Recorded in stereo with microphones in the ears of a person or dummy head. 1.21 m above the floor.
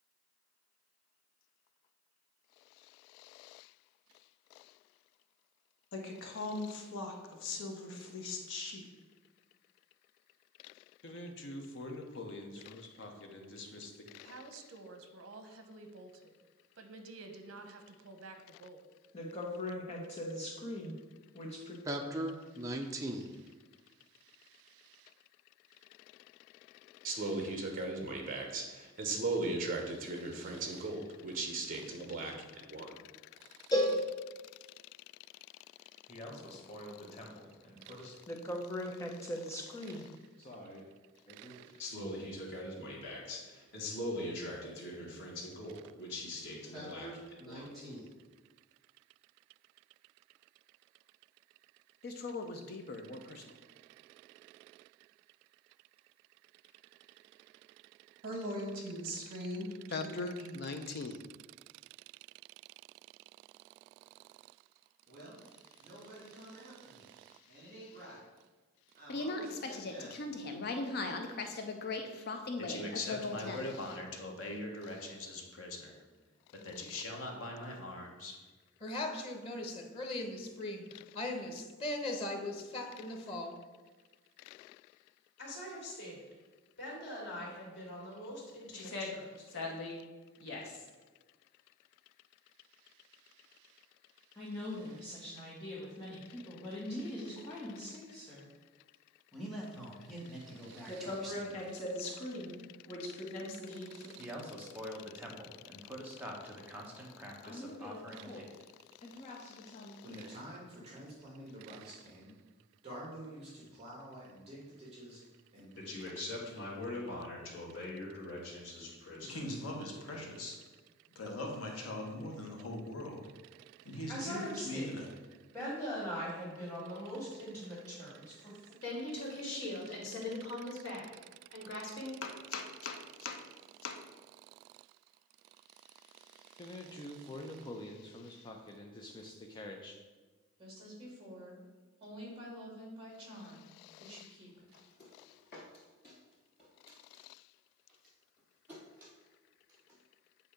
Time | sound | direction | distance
5.9 | a woman speaking | 75° left (ahead or behind) | 1.1 m
11.0 | a man speaking | 60° left (ahead or behind) | 0.8 m
14.1 | a woman speaking | 70° right (ahead or behind) | 0.8 m
19.1 | a woman speaking | 40° left (ahead or behind) | 1.1 m
21.9 | a man speaking | 15° right (ahead or behind) | 0.5 m
27.1 | a man speaking | 40° right (ahead or behind) | 1.0 m
33.7 | a cowbell | 25° left (ahead or behind) | 0.7 m
36.1 | a man speaking | 35° left (ahead or behind) | 1.4 m
38.3 | a woman speaking | 20° left (ahead or behind) | 0.7 m
40.4 | a man speaking | 35° left (ahead or behind) | 0.9 m
41.8 | a man speaking | 65° left (ahead or behind) | 1.9 m
46.7 | a man speaking | 5° left (ahead or behind) | 1.5 m
52.0 | a man speaking | 55° left (ahead or behind) | 0.7 m
58.2 | a woman speaking | 50° right (ahead or behind) | 1.5 m
59.9 | a man speaking | 60° left (ahead or behind) | 0.5 m
65.1 | a man speaking | 45° right (ahead or behind) | 2.5 m
69.1 | a woman speaking | 55° left (ahead or behind) | 0.6 m
72.6 | a man speaking | 70° left (ahead or behind) | 1.1 m
78.8 | a woman speaking | 30° left (ahead or behind) | 1.0 m
85.4 | a woman speaking | 75° left (ahead or behind) | 2.5 m
88.7 | a woman speaking | 75° left (ahead or behind) | 1.1 m
94.3 | a woman speaking | 15° left (ahead or behind) | 1.4 m
99.3 | a man speaking | 5° left (ahead or behind) | 1.3 m
100.9 | a woman speaking | 35° left (ahead or behind) | 2 m
104.2 | a man speaking | 5° right (ahead or behind) | 1.1 m
107.4 | a woman speaking | 40° left (ahead or behind) | 0.7 m
110.0 | a man speaking | 30° right (ahead or behind) | 1.4 m
115.8 | a man speaking | 75° left (ahead or behind) | 1.8 m
119.2 | a man speaking | 80° left | 1.2 m
124.1 | a woman speaking | 15° left (ahead or behind) | 2 m
128.8 | a woman speaking | 85° left | 2 m
132.2 | chopping | 80° left | 0.6 m
136.6 | a man speaking | 25° left (ahead or behind) | 0.5 m
140.6 | a woman speaking | 30° right (ahead or behind) | 2 m
144.7 | footsteps | 55° left (ahead or behind) | 2 m